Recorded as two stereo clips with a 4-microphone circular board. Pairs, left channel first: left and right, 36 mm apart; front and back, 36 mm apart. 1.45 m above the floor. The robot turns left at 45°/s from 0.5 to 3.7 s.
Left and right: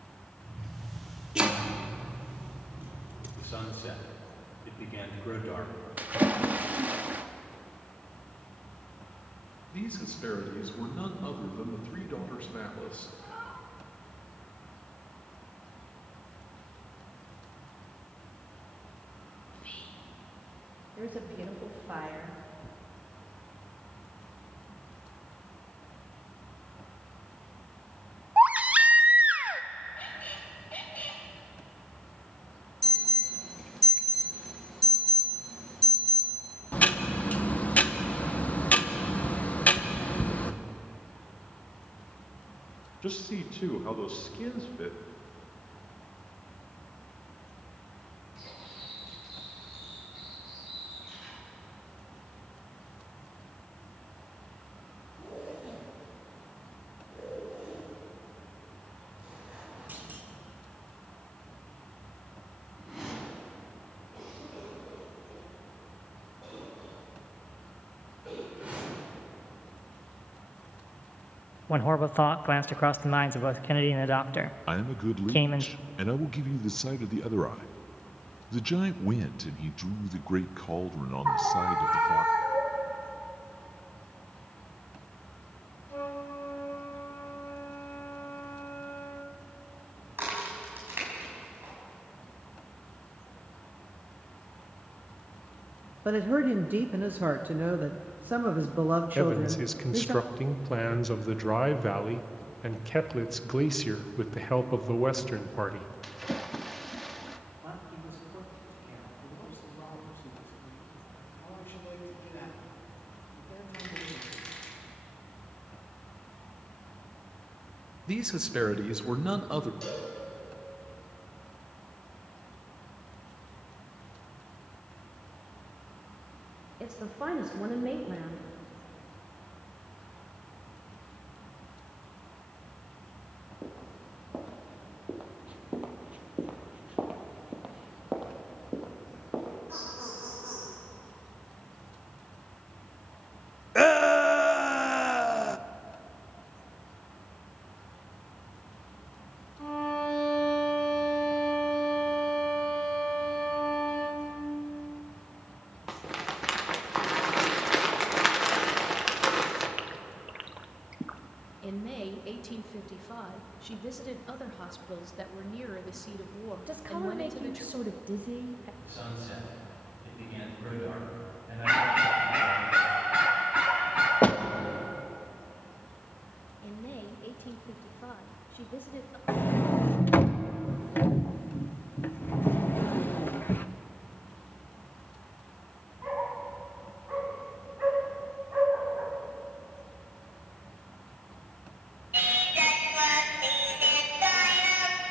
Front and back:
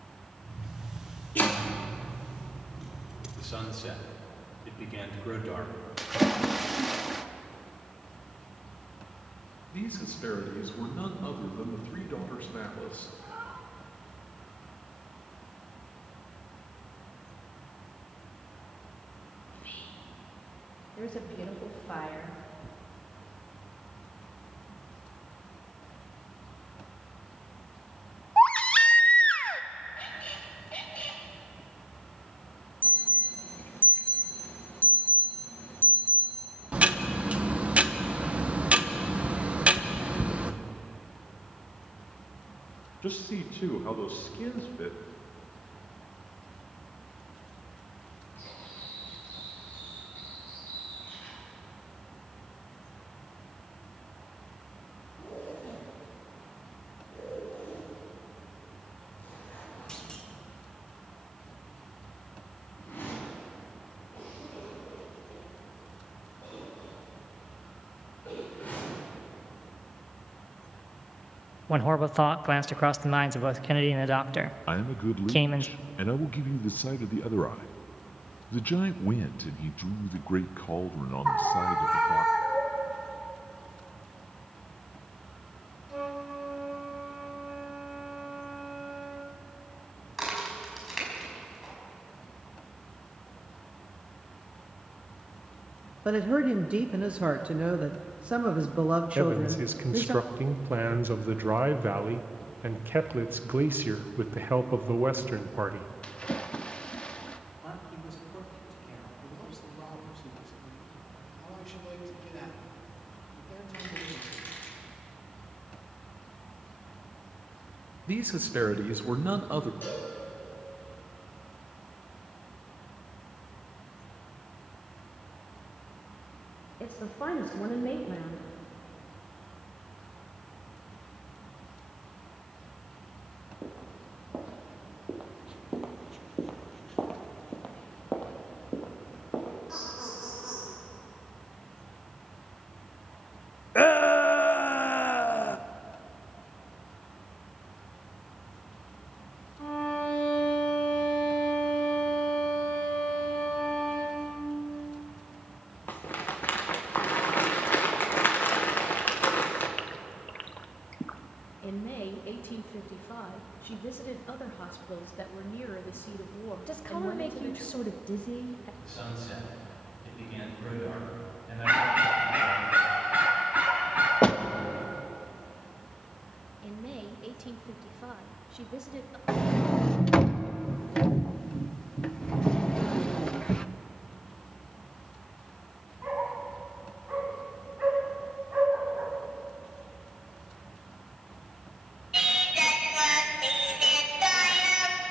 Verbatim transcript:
The sun set. It began to grow dark. These Hesperides were none other than the three daughters of Atlas. There's a beautiful fire. Just see, too, how those skins fit. One horrible thought glanced across the minds of both Kennedy and the doctor. I am a good leech, and I will give you the sight of the other eye. The giant went, and he drew the great cauldron on the side of the fire. But it hurt him deep in his heart to know that some of his beloved children... Evans is constructing plans of the Dry Valley and Koettlitz Glacier with the help of the Western Party. But he was working here. Where's the Roberts he was waiting for? How long should we wait to get out? These Hesperides were none other... It's the finest one in Maitland. In May eighteen fifty-five, she visited other hospitals that were nearer the seat of war. Does color make you sort of dizzy? The sun set. It began to grow dark, and I felt In May eighteen fifty-five, she visited...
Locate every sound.
1.4 s chopping: 25° right, 2.5 m; by 3.3 s 110° right, 2.5 m
3.4 s a man speaking: 85° left, 4 m; by 5.7 s 70° left, 4 m
6.0 s a splash: 90° right, 1.1 m
9.7 s a man speaking: 40° left, 2.5 m
13.2 s a cat meowing: 170° right, 1.9 m
19.5 s whispering: 35° left, 1.9 m
21.0 s a woman speaking: 50° right, 3 m
22.6 s tearing paper: 80° left, 0.8 m
28.4 s a baby crying: 45° right, 0.5 m
30.0 s a squeak: 45° left, 2.5 m
32.8 s an alarm: 10° left, 2 m
36.7 s ticking: 130° left, 0.9 m
43.0 s a man speaking: 30° left, 1.6 m
48.4 s cutlery clinking: 15° right, 8 m
55.2 s a zipper: 35° right, 5 m
59.9 s a clunk: 65° right, 2.5 m
62.8 s a whoosh: 15° right, 5.5 m
64.1 s a cough: 10° right, 10 m
68.5 s a whoosh: 40° right, 5.5 m
71.7 s a man speaking: 90° left, 0.6 m
74.7 s a man speaking: 10° left, 0.5 m
81.2 s a scream: 95° right, 1.8 m
85.9 s a flute: 95° left, 1.3 m
90.1 s a crack: 90° right, 5 m
96.0 s a man speaking: 125° right, 0.6 m
99.2 s a man speaking: 170° left, 1.0 m
106.0 s a splash: 5° left, 1.0 m
107.6 s a man speaking: 80° right, 4.5 m
109.2 s a man speaking: 85° left, 3.5 m
113.7 s a rattle: 20° left, 3.5 m
118.1 s a man speaking: 160° right, 1.2 m
119.8 s a cowbell: 10° left, 8.5 m
126.8 s a woman speaking: 25° right, 1.5 m
133.6 s footsteps: 150° right, 3.5 m; by 139.6 s 10° right, 3.5 m
139.7 s laughter: 100° right, 6.5 m
143.8 s a shout: 5° left, 0.6 m
149.6 s a violin: 20° left, 7.5 m
155.9 s a rattle: 10° right, 1.6 m
159.8 s a gasp: 40° right, 0.8 m
161.6 s a woman speaking: 5° left, 1.8 m
166.7 s a woman speaking: 50° right, 1.4 m
168.8 s a man speaking: 70° right, 8.5 m
171.6 s a dog barking: 140° right, 7.5 m
174.2 s a door slam: 50° left, 1.0 m
176.6 s a woman speaking: 110° left, 1.6 m
179.3 s a sliding door: 65° left, 0.6 m
186.0 s a dog barking: 130° right, 4.5 m
192.1 s singing: 105° right, 1.9 m